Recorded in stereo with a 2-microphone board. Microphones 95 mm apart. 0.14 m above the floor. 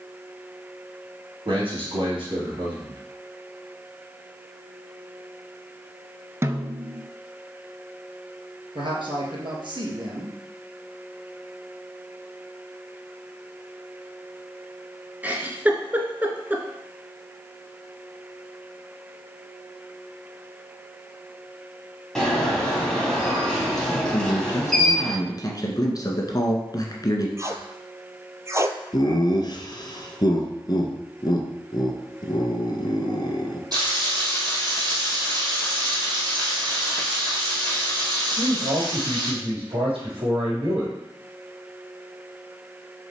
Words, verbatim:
Francis glanced at her husband. Perhaps I could not see them. To catch a glimpse of the tall, black-bearded... Who is also teaching these parts before I knew it?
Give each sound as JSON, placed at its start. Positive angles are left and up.
{"t": 1.4, "sound": "a man speaking", "side_deg": -65, "distance_m": 4.5}
{"t": 6.4, "sound": "a snare drum", "side_deg": -30, "distance_m": 0.7}
{"t": 8.8, "sound": "a man speaking", "side_deg": -55, "distance_m": 2.5}
{"t": 15.2, "sound": "a giggle", "side_deg": -20, "distance_m": 1.3}
{"t": 22.1, "sound": "an alarm", "side_deg": 5, "distance_m": 3.0}
{"t": 24.1, "sound": "a man speaking", "side_deg": 40, "distance_m": 1.7}
{"t": 27.4, "sound": "tape being pulled", "side_deg": -30, "distance_m": 0.6}
{"t": 28.9, "sound": "laughter", "side_deg": 50, "distance_m": 1.7}
{"t": 33.7, "sound": "frying", "side_deg": -50, "distance_m": 3.5}
{"t": 38.3, "sound": "a man speaking", "side_deg": -70, "distance_m": 4.5}